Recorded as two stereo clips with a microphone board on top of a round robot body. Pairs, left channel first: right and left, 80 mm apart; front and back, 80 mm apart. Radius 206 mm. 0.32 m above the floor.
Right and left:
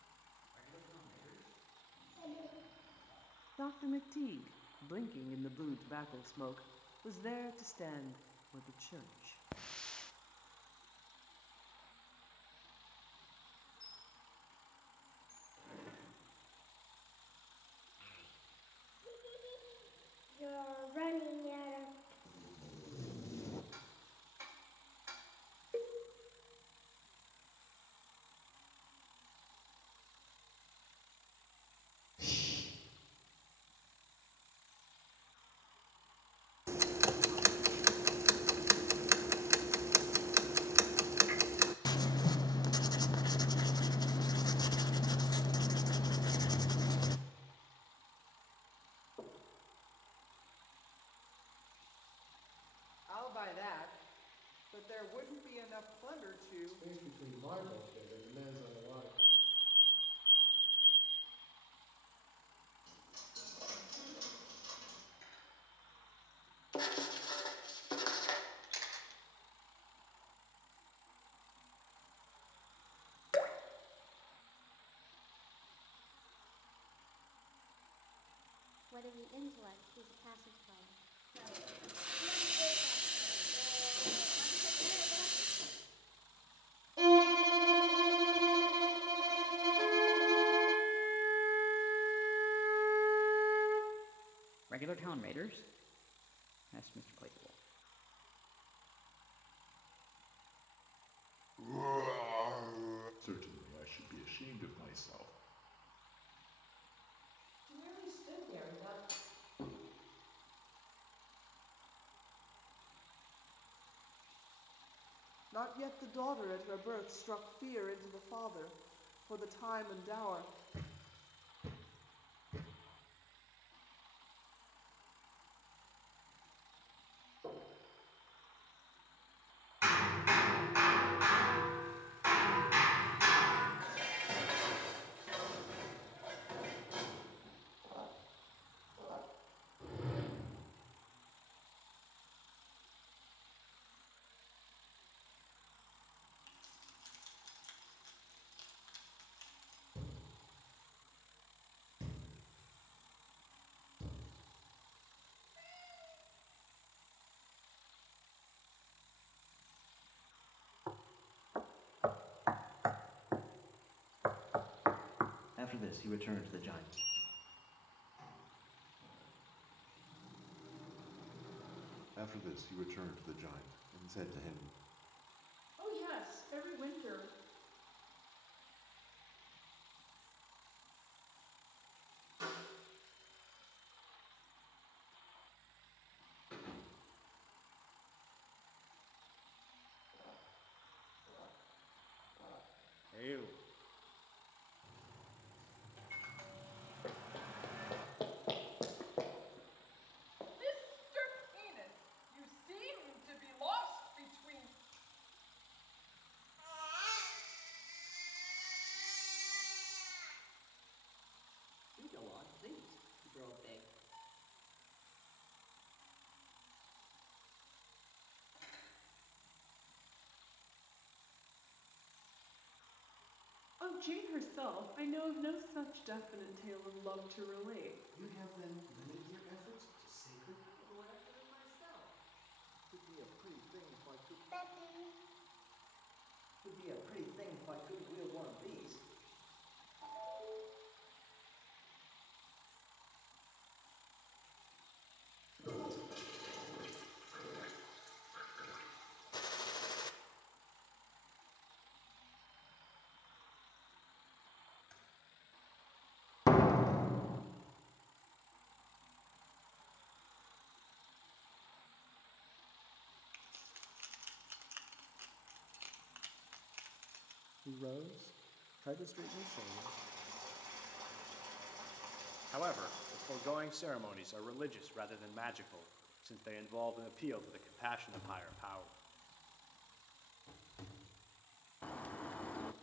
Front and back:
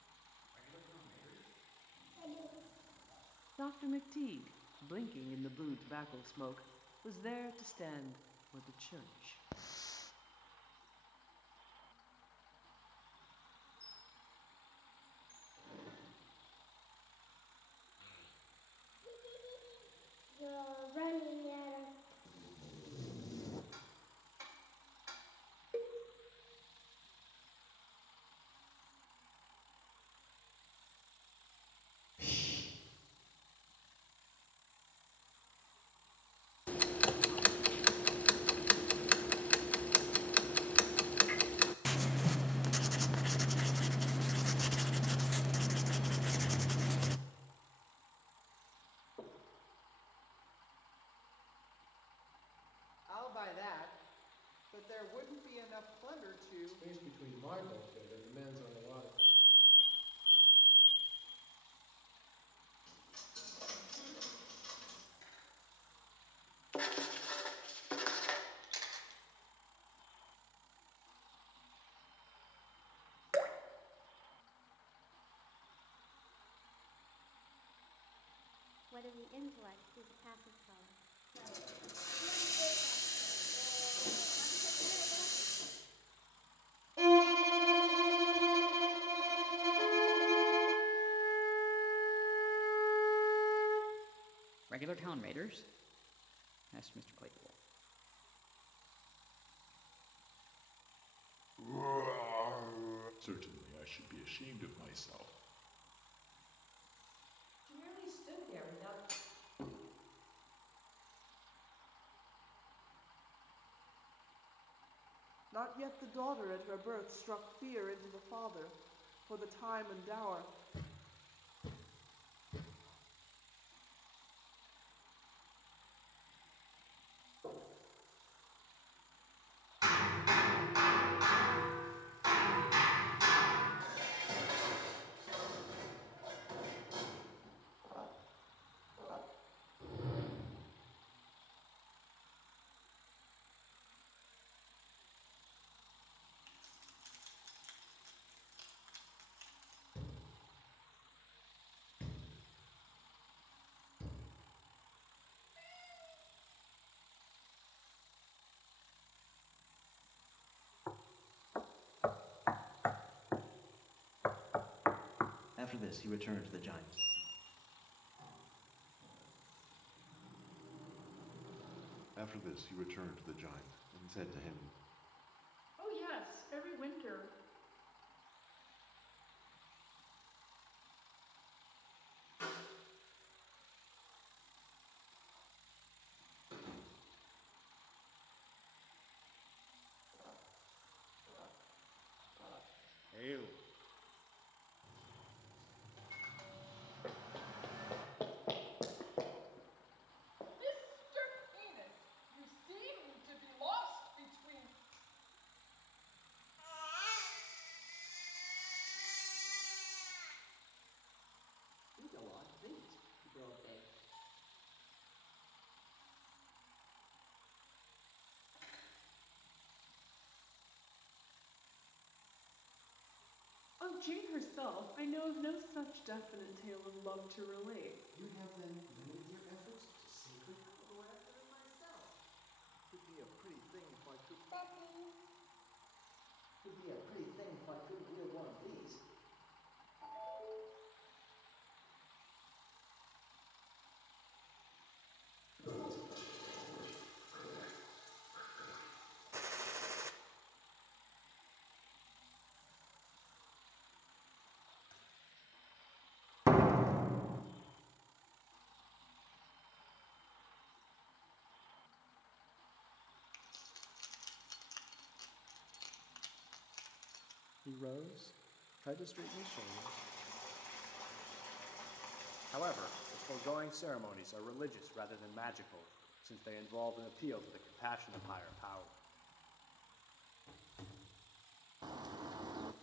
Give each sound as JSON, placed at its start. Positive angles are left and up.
{"t": 0.5, "sound": "a man speaking", "azimuth_deg": -65, "distance_m": 6.0}
{"t": 1.9, "sound": "a child speaking", "azimuth_deg": -110, "distance_m": 4.0}
{"t": 3.6, "sound": "a woman speaking", "azimuth_deg": -65, "distance_m": 0.9}
{"t": 9.5, "sound": "a hiss", "azimuth_deg": -15, "distance_m": 0.6}
{"t": 13.8, "sound": "a squeak", "azimuth_deg": -75, "distance_m": 6.0}
{"t": 15.6, "sound": "a drawer", "azimuth_deg": 160, "distance_m": 1.4}
{"t": 18.0, "sound": "a child speaking", "azimuth_deg": -30, "distance_m": 1.7}
{"t": 22.2, "sound": "tape being pulled", "azimuth_deg": -40, "distance_m": 0.8}
{"t": 23.7, "sound": "ticking", "azimuth_deg": 135, "distance_m": 2.5}
{"t": 25.7, "sound": "a cowbell", "azimuth_deg": 130, "distance_m": 1.4}
{"t": 32.2, "sound": "breathing", "azimuth_deg": -60, "distance_m": 2.5}
{"t": 36.7, "sound": "ticking", "azimuth_deg": 60, "distance_m": 0.6}
{"t": 41.9, "sound": "writing", "azimuth_deg": -90, "distance_m": 0.6}
{"t": 49.2, "sound": "knocking", "azimuth_deg": -40, "distance_m": 2.0}
{"t": 53.1, "sound": "a woman speaking", "azimuth_deg": -40, "distance_m": 1.6}
{"t": 56.7, "sound": "a man speaking", "azimuth_deg": 85, "distance_m": 2.5}
{"t": 59.2, "sound": "a fire alarm", "azimuth_deg": -135, "distance_m": 4.5}
{"t": 62.9, "sound": "a dropped coin", "azimuth_deg": 80, "distance_m": 3.5}
{"t": 65.1, "sound": "cutlery clinking", "azimuth_deg": -45, "distance_m": 5.5}
{"t": 66.7, "sound": "writing", "azimuth_deg": -70, "distance_m": 1.5}
{"t": 68.6, "sound": "a camera shutter", "azimuth_deg": 135, "distance_m": 1.1}
{"t": 73.3, "sound": "dripping", "azimuth_deg": -125, "distance_m": 1.0}
{"t": 78.9, "sound": "a woman speaking", "azimuth_deg": 115, "distance_m": 1.3}
{"t": 81.3, "sound": "a hiss", "azimuth_deg": 20, "distance_m": 1.3}
{"t": 87.0, "sound": "a violin", "azimuth_deg": 130, "distance_m": 0.9}
{"t": 89.8, "sound": "a flute", "azimuth_deg": 25, "distance_m": 4.0}
{"t": 94.7, "sound": "a man speaking", "azimuth_deg": -105, "distance_m": 0.8}
{"t": 101.6, "sound": "laughter", "azimuth_deg": 0, "distance_m": 0.9}
{"t": 103.2, "sound": "a man speaking", "azimuth_deg": -95, "distance_m": 1.6}
{"t": 107.7, "sound": "a woman speaking", "azimuth_deg": 90, "distance_m": 6.5}
{"t": 109.1, "sound": "a clunk", "azimuth_deg": -75, "distance_m": 1.6}
{"t": 115.5, "sound": "a woman speaking", "azimuth_deg": -130, "distance_m": 1.1}
{"t": 120.7, "sound": "a thud", "azimuth_deg": 35, "distance_m": 0.7}
{"t": 127.4, "sound": "knocking", "azimuth_deg": 140, "distance_m": 5.5}
{"t": 129.8, "sound": "hammering", "azimuth_deg": 145, "distance_m": 5.5}
{"t": 133.8, "sound": "dishes clattering", "azimuth_deg": 160, "distance_m": 2.5}
{"t": 137.8, "sound": "a squeak", "azimuth_deg": 110, "distance_m": 0.7}
{"t": 139.8, "sound": "a whoosh", "azimuth_deg": 165, "distance_m": 3.0}
{"t": 146.5, "sound": "keys jangling", "azimuth_deg": -130, "distance_m": 1.9}
{"t": 149.9, "sound": "a thud", "azimuth_deg": 70, "distance_m": 4.0}
{"t": 155.3, "sound": "a cat meowing", "azimuth_deg": 75, "distance_m": 4.0}
{"t": 160.9, "sound": "knocking", "azimuth_deg": 55, "distance_m": 0.7}
{"t": 165.6, "sound": "a man speaking", "azimuth_deg": -70, "distance_m": 1.4}
{"t": 166.9, "sound": "a sliding door", "azimuth_deg": 180, "distance_m": 1.5}
{"t": 172.2, "sound": "a man speaking", "azimuth_deg": 110, "distance_m": 1.3}
{"t": 175.8, "sound": "a woman speaking", "azimuth_deg": 70, "distance_m": 2.5}
{"t": 182.4, "sound": "a snare drum", "azimuth_deg": 60, "distance_m": 3.5}
{"t": 186.5, "sound": "a thud", "azimuth_deg": -165, "distance_m": 3.0}
{"t": 190.1, "sound": "a squeak", "azimuth_deg": -100, "distance_m": 0.6}
{"t": 193.1, "sound": "a man speaking", "azimuth_deg": -120, "distance_m": 0.9}
{"t": 194.8, "sound": "a microwave", "azimuth_deg": 145, "distance_m": 2.5}
{"t": 197.0, "sound": "running footsteps", "azimuth_deg": -105, "distance_m": 1.1}
{"t": 200.6, "sound": "a shout", "azimuth_deg": 165, "distance_m": 2.0}
{"t": 204.9, "sound": "a finger snap", "azimuth_deg": 120, "distance_m": 4.5}
{"t": 206.6, "sound": "a baby crying", "azimuth_deg": 55, "distance_m": 2.5}
{"t": 212.0, "sound": "a man speaking", "azimuth_deg": -20, "distance_m": 2.5}
{"t": 214.1, "sound": "a bell", "azimuth_deg": -30, "distance_m": 3.0}
{"t": 218.6, "sound": "cutlery clinking", "azimuth_deg": -55, "distance_m": 4.0}
{"t": 223.8, "sound": "a woman speaking", "azimuth_deg": 45, "distance_m": 2.0}
{"t": 228.1, "sound": "a man speaking", "azimuth_deg": 140, "distance_m": 4.0}
{"t": 230.6, "sound": "a woman speaking", "azimuth_deg": 45, "distance_m": 5.0}
{"t": 232.9, "sound": "a man speaking", "azimuth_deg": 90, "distance_m": 1.7}
{"t": 234.5, "sound": "a child speaking", "azimuth_deg": 5, "distance_m": 1.6}
{"t": 236.6, "sound": "a man speaking", "azimuth_deg": 10, "distance_m": 3.5}
{"t": 240.0, "sound": "a ringtone", "azimuth_deg": 110, "distance_m": 6.0}
{"t": 245.6, "sound": "a toilet flushing", "azimuth_deg": -5, "distance_m": 4.5}
{"t": 249.3, "sound": "a gunshot", "azimuth_deg": -125, "distance_m": 0.7}
{"t": 254.9, "sound": "typing on a keyboard", "azimuth_deg": -10, "distance_m": 6.0}
{"t": 256.5, "sound": "a door slam", "azimuth_deg": -130, "distance_m": 1.1}
{"t": 263.3, "sound": "keys jangling", "azimuth_deg": 30, "distance_m": 1.0}
{"t": 267.6, "sound": "a man speaking", "azimuth_deg": 80, "distance_m": 0.9}
{"t": 269.2, "sound": "boiling", "azimuth_deg": 60, "distance_m": 2.5}
{"t": 272.5, "sound": "a man speaking", "azimuth_deg": 5, "distance_m": 1.0}
{"t": 278.1, "sound": "a cupboard door", "azimuth_deg": -50, "distance_m": 1.2}
{"t": 281.8, "sound": "a bird", "azimuth_deg": -160, "distance_m": 0.6}